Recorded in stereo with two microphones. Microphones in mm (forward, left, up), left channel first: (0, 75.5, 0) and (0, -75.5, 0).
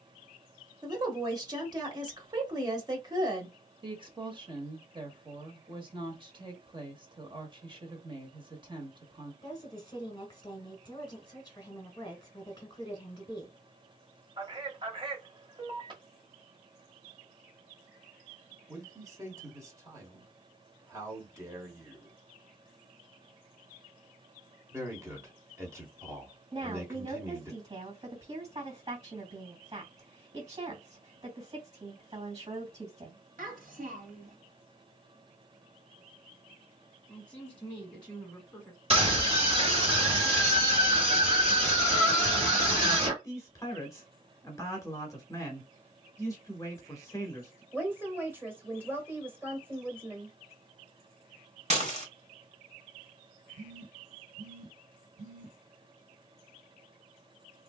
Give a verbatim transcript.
The little boys jumped out as quickly as they could. The expulsion, therefore, was not to take place till Archie should have made his attempt upon... Those of the city next day made diligent search for him in the woods, where they concluded him to be. I'm hit! I'm hit! Would he say to his child, "How dare you?" Very good, answered Paul. Now, we note this detail for the pure satisfaction of being exact. It chanced that the sixteenth fell on Shrove Tuesday. Outside. It seems to me that you have a perfect... These pirates, a bad lot of men, used to wait for sailors. Winsome waitress wins wealthy Wisconsin woodsman.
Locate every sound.
0.8 s a woman speaking: 25° right (ahead or behind), 1.2 m
3.8 s a woman speaking: 35° right (ahead or behind), 1.2 m
9.4 s a woman speaking: 25° left (ahead or behind), 1.3 m
14.4 s a man speaking: 35° right (ahead or behind), 1.1 m
18.7 s a man speaking: 20° right (ahead or behind), 1.1 m
24.7 s a man speaking: 20° right (ahead or behind), 1.1 m
26.5 s a woman speaking: 40° right (ahead or behind), 2 m
33.4 s a child speaking: 65° right (ahead or behind), 1.2 m
37.1 s a woman speaking: 10° left (ahead or behind), 1.4 m
38.9 s a scream: 40° right (ahead or behind), 1.6 m
43.2 s a man speaking: 20° left (ahead or behind), 1.3 m
47.7 s a woman speaking: 15° right (ahead or behind), 1.5 m
51.7 s dishes clattering: 45° right (ahead or behind), 1.0 m
53.6 s a phone buzzing: 65° right (ahead or behind), 2.0 m